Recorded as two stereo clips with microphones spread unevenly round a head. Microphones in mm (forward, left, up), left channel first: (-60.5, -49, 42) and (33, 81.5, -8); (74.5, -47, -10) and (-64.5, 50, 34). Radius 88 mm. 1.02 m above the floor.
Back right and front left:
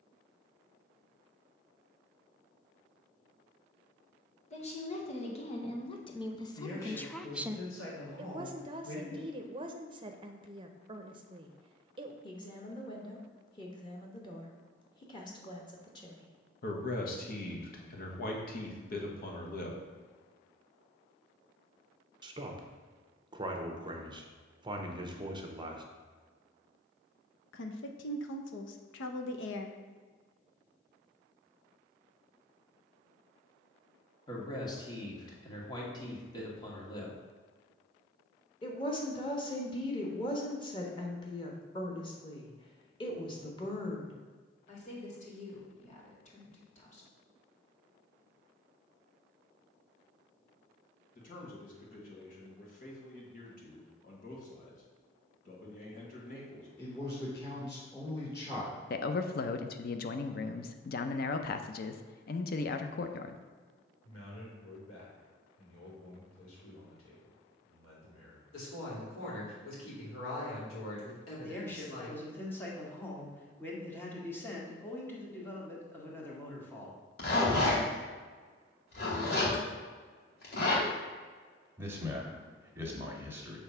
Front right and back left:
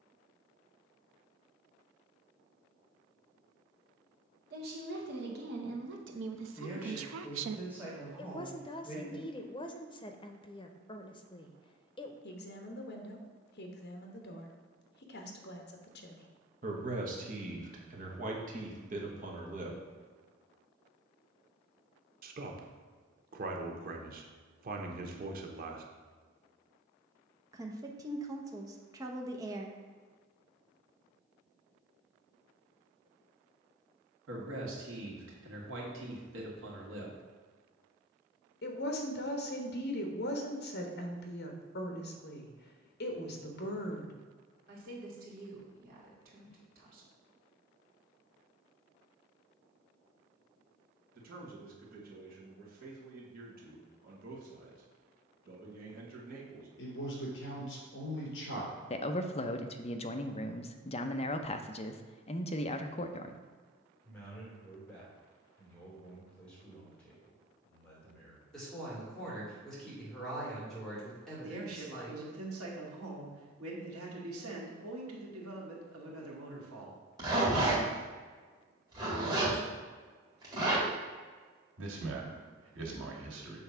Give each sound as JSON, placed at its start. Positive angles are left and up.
{"t": 4.5, "sound": "a woman speaking", "azimuth_deg": -175, "distance_m": 1.9}
{"t": 6.6, "sound": "a man speaking", "azimuth_deg": -135, "distance_m": 1.9}
{"t": 8.2, "sound": "a woman speaking", "azimuth_deg": 10, "distance_m": 0.6}
{"t": 12.2, "sound": "a woman speaking", "azimuth_deg": -55, "distance_m": 1.0}
{"t": 16.6, "sound": "a man speaking", "azimuth_deg": -165, "distance_m": 1.3}
{"t": 22.2, "sound": "a man speaking", "azimuth_deg": 100, "distance_m": 1.0}
{"t": 27.5, "sound": "a woman speaking", "azimuth_deg": -140, "distance_m": 0.9}
{"t": 34.3, "sound": "a man speaking", "azimuth_deg": 165, "distance_m": 2.0}
{"t": 38.6, "sound": "a woman speaking", "azimuth_deg": -60, "distance_m": 1.2}
{"t": 44.7, "sound": "a woman speaking", "azimuth_deg": -175, "distance_m": 2.5}
{"t": 51.1, "sound": "a man speaking", "azimuth_deg": -170, "distance_m": 1.9}
{"t": 56.8, "sound": "a man speaking", "azimuth_deg": -50, "distance_m": 2.5}
{"t": 58.9, "sound": "a man speaking", "azimuth_deg": -85, "distance_m": 0.5}
{"t": 64.0, "sound": "a man speaking", "azimuth_deg": -120, "distance_m": 3.0}
{"t": 68.5, "sound": "a woman speaking", "azimuth_deg": -120, "distance_m": 2.5}
{"t": 71.4, "sound": "a man speaking", "azimuth_deg": 155, "distance_m": 1.7}
{"t": 77.2, "sound": "a zipper", "azimuth_deg": -150, "distance_m": 2.0}
{"t": 81.8, "sound": "a man speaking", "azimuth_deg": 130, "distance_m": 1.7}